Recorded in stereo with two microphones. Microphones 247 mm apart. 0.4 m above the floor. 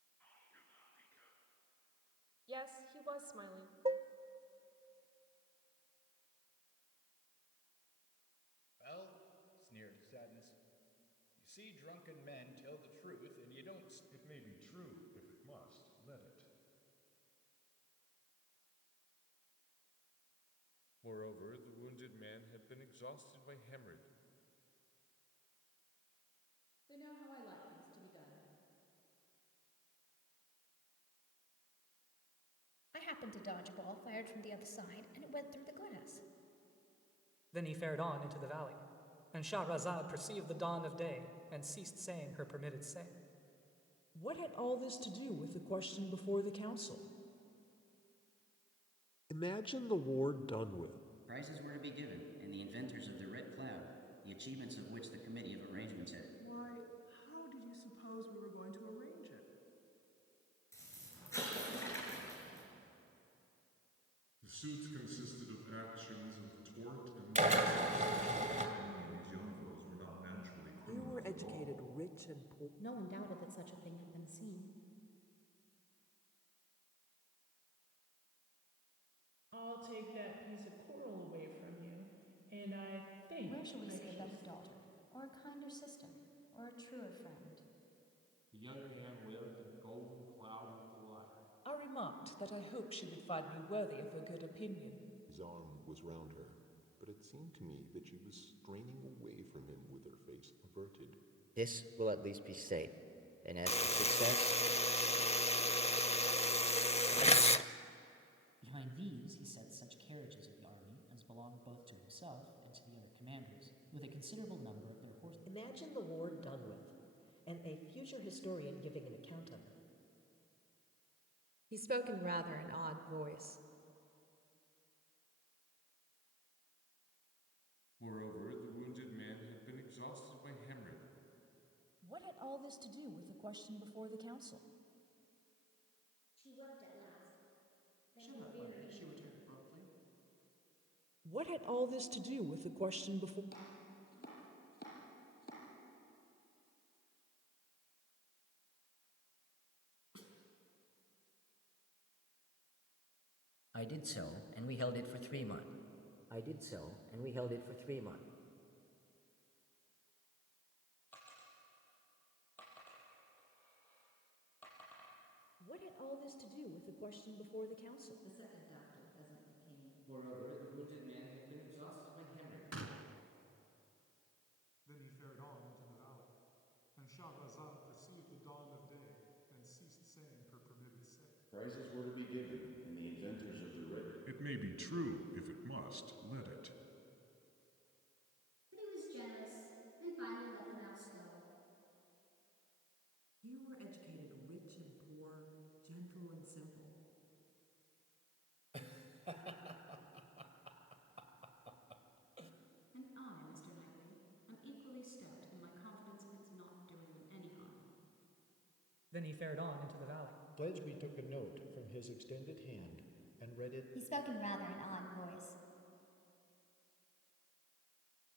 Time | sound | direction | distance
0.2 | whispering | 5° left (ahead or behind) | 4.5 m
2.5 | a woman speaking | 20° right (ahead or behind) | 1.5 m
3.9 | dishes clattering | 25° right (ahead or behind) | 0.6 m
8.8 | a man speaking | 45° left (ahead or behind) | 1.9 m
14.1 | a man speaking | 5° left (ahead or behind) | 2 m
21.0 | a man speaking | 50° left (ahead or behind) | 1.3 m
26.9 | a woman speaking | 15° left (ahead or behind) | 6 m
32.9 | a woman speaking | 35° left (ahead or behind) | 1.8 m
37.5 | a man speaking | centre (ahead or behind) | 1.7 m
44.1 | a woman speaking | 20° left (ahead or behind) | 1.2 m
49.3 | a man speaking | 20° left (ahead or behind) | 0.8 m
51.3 | a man speaking | 50° right (ahead or behind) | 3 m
56.4 | a woman speaking | 55° left (ahead or behind) | 2.5 m
60.7 | an explosion | 10° left (ahead or behind) | 7.5 m
64.4 | a man speaking | 55° right (ahead or behind) | 6 m
67.3 | a drill | 30° right (ahead or behind) | 2.5 m
68.8 | a man speaking | 45° right (ahead or behind) | 5.5 m
70.9 | a woman speaking | 10° left (ahead or behind) | 1.0 m
72.8 | a woman speaking | 45° left (ahead or behind) | 1.5 m
79.5 | a woman speaking | 45° right (ahead or behind) | 2 m
83.5 | a woman speaking | 15° left (ahead or behind) | 3 m
88.5 | a man speaking | 20° right (ahead or behind) | 4.5 m
91.7 | a woman speaking | 25° left (ahead or behind) | 2.0 m
95.3 | a man speaking | 25° right (ahead or behind) | 1.4 m
101.6 | a man speaking | 35° right (ahead or behind) | 1.0 m
103.7 | a buzzer | 25° left (ahead or behind) | 0.5 m
108.6 | a man speaking | 20° right (ahead or behind) | 2.5 m
115.5 | a man speaking | 25° left (ahead or behind) | 1.6 m
121.7 | a woman speaking | 40° right (ahead or behind) | 1.4 m
128.0 | a man speaking | 50° left (ahead or behind) | 3 m
132.0 | a woman speaking | 20° right (ahead or behind) | 1.7 m
136.4 | a woman speaking | 25° left (ahead or behind) | 8 m
138.2 | a woman speaking | 70° right (ahead or behind) | 4 m
141.2 | a woman speaking | 25° right (ahead or behind) | 1.0 m
143.5 | chopping | 40° left (ahead or behind) | 6 m
150.2 | a snare drum | 65° left (ahead or behind) | 4 m
153.7 | a man speaking | 60° left (ahead or behind) | 1.6 m
156.3 | a man speaking | 10° right (ahead or behind) | 1.1 m
161.1 | a dropped coin | 5° left (ahead or behind) | 6 m
165.6 | a woman speaking | 35° left (ahead or behind) | 1.3 m
168.2 | a woman speaking | 20° left (ahead or behind) | 5 m
170.1 | a man speaking | 25° right (ahead or behind) | 6.5 m
172.7 | a gunshot | 70° right (ahead or behind) | 1.4 m
174.9 | a man speaking | 15° left (ahead or behind) | 4 m
181.5 | a man speaking | 20° left (ahead or behind) | 7 m
184.3 | a man speaking | 60° right (ahead or behind) | 2.5 m
188.7 | a woman speaking | 80° right | 5.5 m
193.4 | a woman speaking | 75° right (ahead or behind) | 4 m
198.7 | laughter | 25° right (ahead or behind) | 2 m
202.9 | a woman speaking | 55° left (ahead or behind) | 4 m
209.1 | a man speaking | 50° right (ahead or behind) | 1.3 m
210.6 | a man speaking | 35° left (ahead or behind) | 1.7 m
213.9 | a woman speaking | 30° left (ahead or behind) | 3 m